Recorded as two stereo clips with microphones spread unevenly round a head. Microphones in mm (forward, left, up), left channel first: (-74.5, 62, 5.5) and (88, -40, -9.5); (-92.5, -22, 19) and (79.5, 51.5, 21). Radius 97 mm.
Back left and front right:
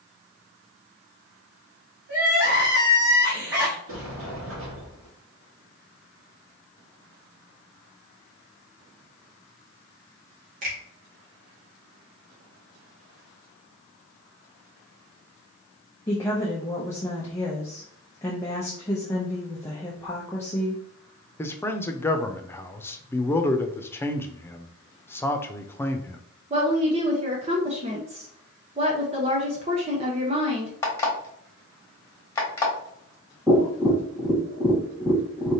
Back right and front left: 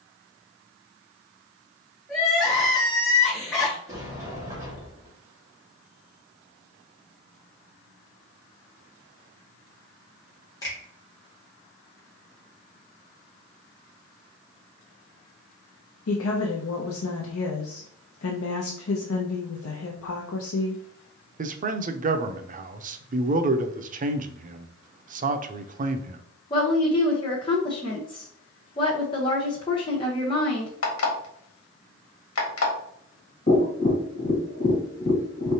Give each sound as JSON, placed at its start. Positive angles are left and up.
{"t": 2.1, "sound": "crying", "azimuth_deg": -70, "distance_m": 2.5}
{"t": 3.9, "sound": "a sliding door", "azimuth_deg": -50, "distance_m": 2.5}
{"t": 10.6, "sound": "a finger snap", "azimuth_deg": -85, "distance_m": 2.5}
{"t": 16.1, "sound": "a woman speaking", "azimuth_deg": -135, "distance_m": 0.7}
{"t": 21.4, "sound": "a man speaking", "azimuth_deg": 70, "distance_m": 0.6}
{"t": 26.5, "sound": "a woman speaking", "azimuth_deg": -90, "distance_m": 0.9}
{"t": 30.8, "sound": "an alarm clock", "azimuth_deg": -135, "distance_m": 1.5}
{"t": 33.5, "sound": "tapping", "azimuth_deg": -110, "distance_m": 2.0}